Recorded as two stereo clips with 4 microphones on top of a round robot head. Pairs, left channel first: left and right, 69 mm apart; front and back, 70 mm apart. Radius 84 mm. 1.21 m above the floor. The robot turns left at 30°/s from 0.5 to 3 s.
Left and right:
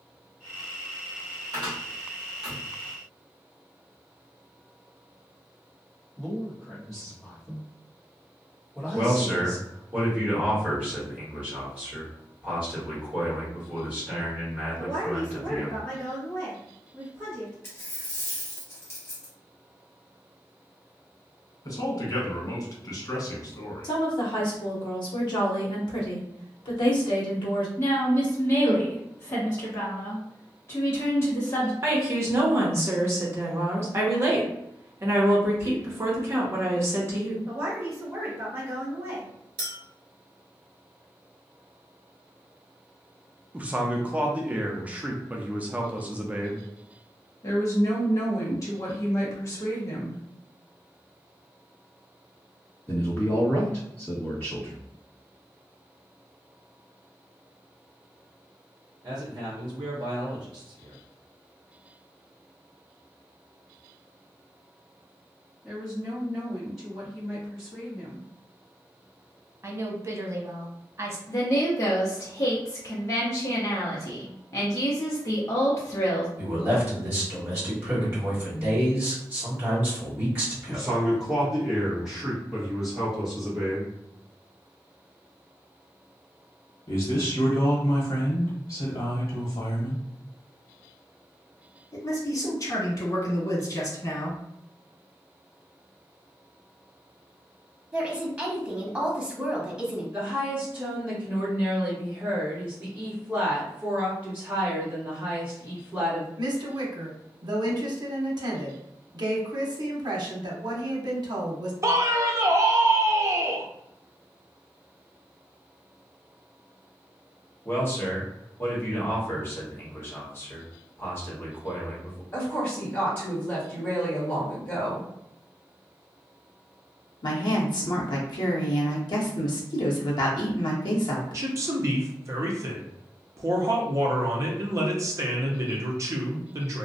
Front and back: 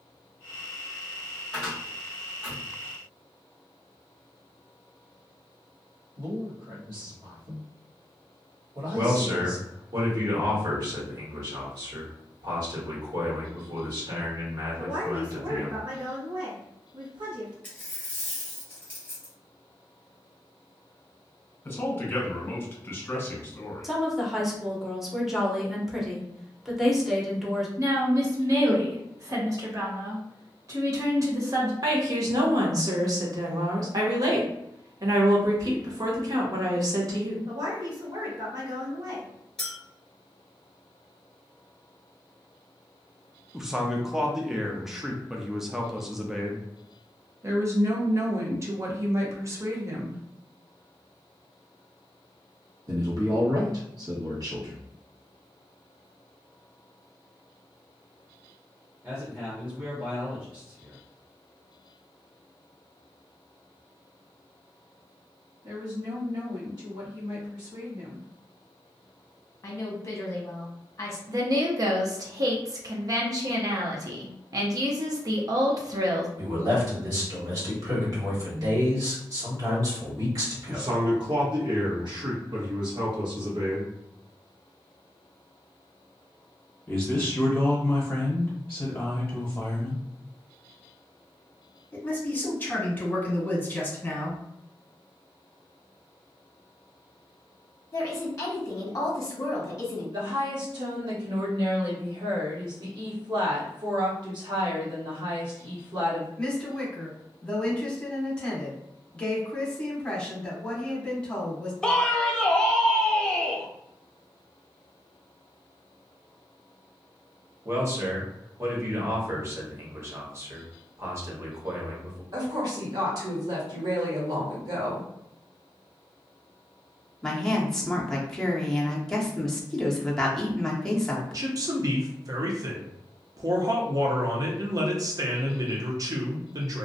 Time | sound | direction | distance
1.5 | a cupboard door | 85° right | 1.1 m
6.2 | a man speaking | straight behind | 1.3 m
8.9 | a man speaking | 160° right | 1.3 m
14.8 | a woman speaking | 170° left | 0.8 m
17.6 | a dropped coin | 55° left | 0.5 m
21.6 | a man speaking | 60° left | 1.0 m
23.8 | a woman speaking | 95° left | 0.7 m
27.8 | a woman speaking | 145° left | 1.1 m
31.8 | a woman speaking | 145° right | 0.8 m
37.5 | a woman speaking | 150° right | 1.1 m
39.6 | a clink | 85° right | 0.8 m
43.5 | a man speaking | 100° right | 0.5 m
47.4 | a woman speaking | 135° left | 0.9 m
52.9 | a man speaking | 155° left | 1.6 m
59.0 | a man speaking | 115° right | 0.7 m
65.6 | a woman speaking | 175° right | 1.0 m
69.6 | a woman speaking | 40° right | 0.8 m
71.3 | a woman speaking | 145° left | 0.6 m
76.4 | a man speaking | 150° right | 1.5 m
80.7 | a man speaking | 170° right | 0.8 m
86.9 | a man speaking | 65° left | 0.9 m
91.9 | a man speaking | 65° left | 1.1 m
97.9 | a woman speaking | 25° right | 0.8 m
100.1 | a woman speaking | 160° right | 1.1 m
106.4 | a woman speaking | 75° right | 0.8 m
111.8 | a man speaking | 70° right | 0.7 m
117.7 | a man speaking | 140° left | 1.1 m
122.3 | a woman speaking | 160° left | 1.3 m
127.2 | a woman speaking | 85° left | 0.6 m
131.3 | a man speaking | 140° right | 0.6 m